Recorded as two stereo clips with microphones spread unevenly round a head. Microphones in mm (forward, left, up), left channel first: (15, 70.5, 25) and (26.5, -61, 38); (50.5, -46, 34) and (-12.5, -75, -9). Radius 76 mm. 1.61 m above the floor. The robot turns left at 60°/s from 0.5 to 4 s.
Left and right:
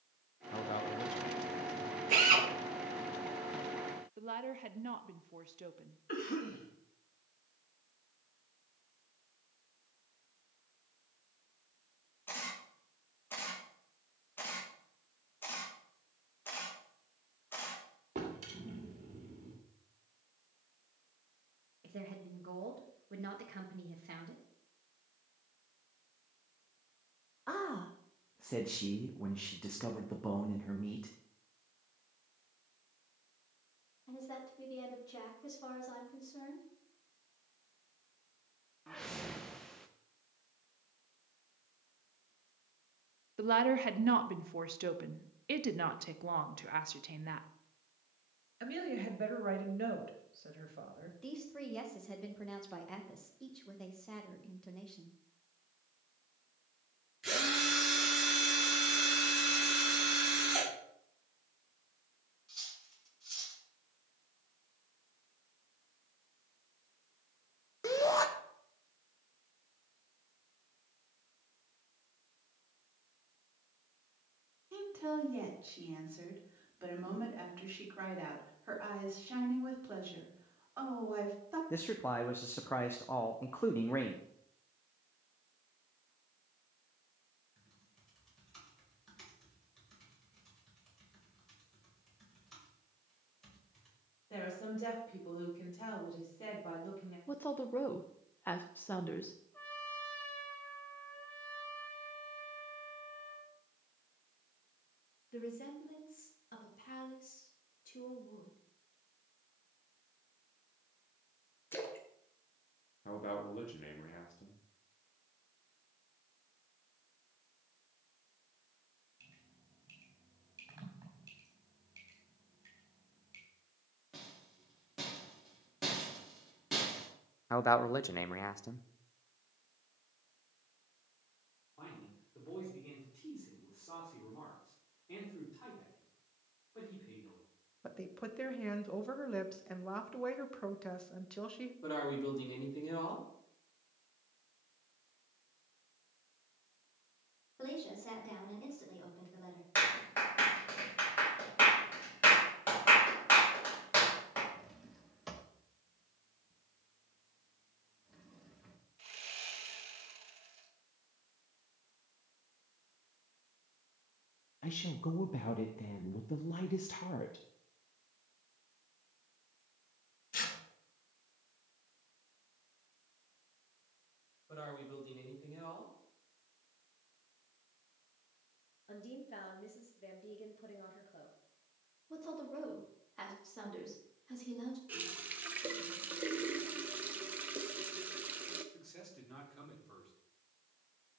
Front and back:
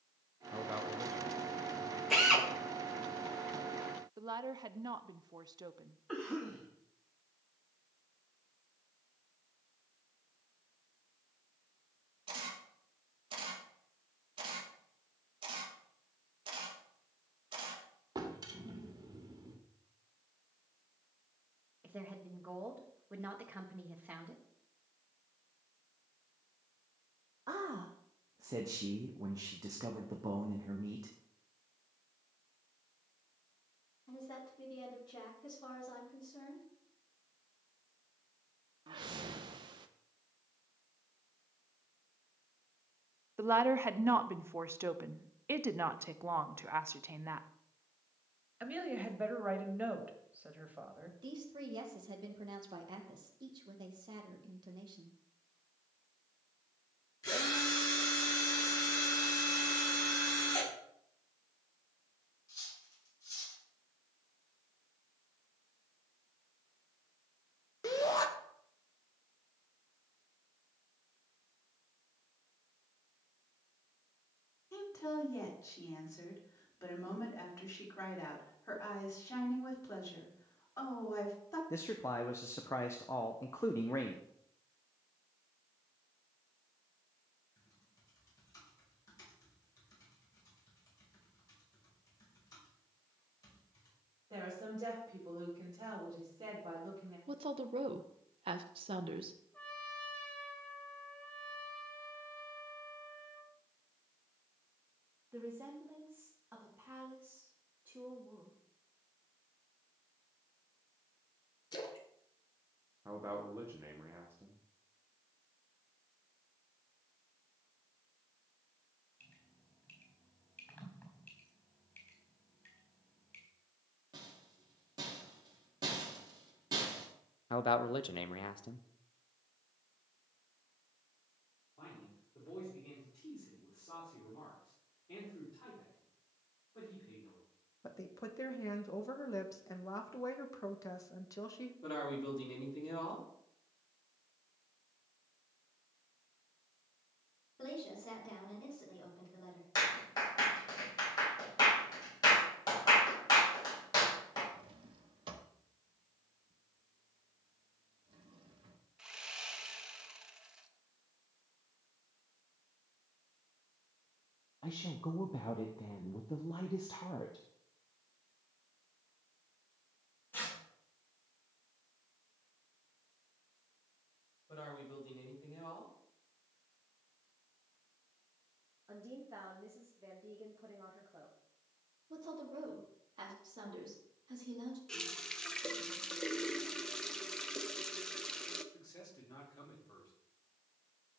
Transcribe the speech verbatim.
How about religion? The latter had not been forced open. If there had been gold, would not the company have found it? "Ah," said she, when she discovered the bone in her meat. And is that to be the end of Jack, as far as I'm concerned? The latter had not been forced open. It did not take long to ascertain that. Amelia had better write a note, said her father. These three yeses had been pronounced by Athos, each with a sadder intonation. "Can't tell yet," she answered, but a moment after she cried out, her eyes shining with pleasure, "Oh, I've thought—" This reply was a surprise to all, including Rainy. There are some deaf people who can tell what is said by looking at— "What's all the row?" asked Saunders. "The resemblance of a palace to a wood." How about religion, Amory asked him. How about religion, Amory asked him. Finally, the boys began to tease him with saucy remarks, and threw type at him, but he paid no. But they put their hands over her lips and laughed away her protests until she— But are we building anything at all? Felicia sat down and instantly opened the letter. "I shall go about it then with the lightest heart." But are we building anything at all? Undine found Missus Van Degen putting on her cloak. "What's all the row?" asked Saunders. "Has he left?" Success did not come at first.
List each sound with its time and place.
0.5 s a man speaking: 150° left, 0.8 m; by 2.0 s 65° left, 0.8 m
2.1 s a drill: 60° right, 5 m; by 2.5 s 80° right, 5 m
4.2 s a woman speaking: 125° right, 0.7 m
6.1 s a cough: 110° left, 3 m
12.3 s a camera shutter: 175° left, 1.5 m
18.1 s a drawer: 125° right, 2.5 m
21.8 s a woman speaking: 95° right, 1.5 m
27.5 s a man speaking: straight behind, 1.1 m
34.1 s a woman speaking: 35° left, 4 m
38.9 s a whoosh: 170° right, 0.7 m
43.4 s a woman speaking: 105° right, 0.9 m
48.6 s a woman speaking: 80° right, 2 m
51.2 s a woman speaking: straight behind, 1.8 m
57.2 s a drill: straight ahead, 4.5 m
62.5 s cutlery clinking: 5° left, 8 m
67.8 s a shout: 30° left, 1.4 m
74.7 s a woman speaking: 15° right, 4.5 m
81.7 s a man speaking: 20° left, 0.8 m
87.6 s typing on a keyboard: 5° left, 6 m
94.3 s a woman speaking: 160° left, 5 m
97.3 s a woman speaking: 175° left, 0.8 m
99.5 s a trumpet: 15° left, 2 m
105.3 s a woman speaking: 125° left, 2.5 m
111.7 s a splash: 20° left, 1.5 m
113.0 s a man speaking: 135° left, 1.2 m
119.2 s dripping: 20° right, 4.5 m
124.1 s a rattle: 175° right, 4.5 m
127.5 s a man speaking: 30° left, 0.6 m
131.8 s a man speaking: 30° left, 5.5 m
137.8 s a woman speaking: 10° left, 1.4 m
141.8 s a man speaking: 35° left, 4.5 m
147.6 s a woman speaking: 25° left, 6.5 m
149.8 s a clap: 20° left, 7 m
154.5 s a drawer: 170° right, 1.1 m
159.0 s sawing: 55° right, 1.3 m
164.6 s a woman speaking: 65° left, 0.6 m
170.3 s tearing paper: 80° left, 1.5 m
174.5 s a man speaking: 30° left, 6.5 m
178.9 s a woman speaking: 135° left, 2.5 m
182.1 s a woman speaking: 175° right, 3.5 m
184.9 s a running tap: 15° right, 0.8 m
188.7 s a man speaking: 5° left, 4.5 m